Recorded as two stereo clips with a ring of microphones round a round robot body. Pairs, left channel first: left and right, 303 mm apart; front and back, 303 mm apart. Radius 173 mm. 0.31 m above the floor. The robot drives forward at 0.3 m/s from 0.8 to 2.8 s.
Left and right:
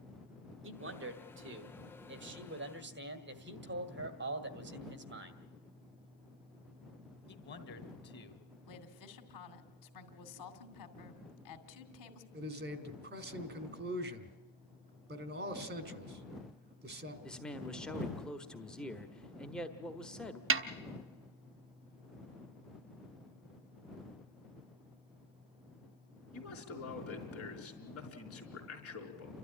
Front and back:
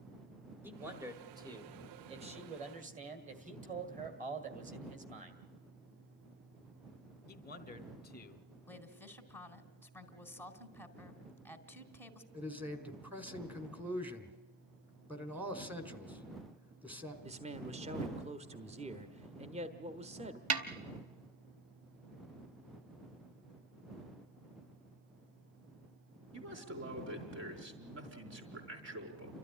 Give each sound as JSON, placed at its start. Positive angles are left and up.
{"t": 0.6, "sound": "a man speaking", "azimuth_deg": -100, "distance_m": 1.9}
{"t": 7.3, "sound": "a man speaking", "azimuth_deg": 45, "distance_m": 1.6}
{"t": 8.7, "sound": "a woman speaking", "azimuth_deg": 85, "distance_m": 2.5}
{"t": 12.3, "sound": "a man speaking", "azimuth_deg": -100, "distance_m": 1.7}
{"t": 17.2, "sound": "a man speaking", "azimuth_deg": 175, "distance_m": 1.2}
{"t": 20.5, "sound": "a snare drum", "azimuth_deg": -140, "distance_m": 1.1}
{"t": 26.3, "sound": "a man speaking", "azimuth_deg": 130, "distance_m": 4.5}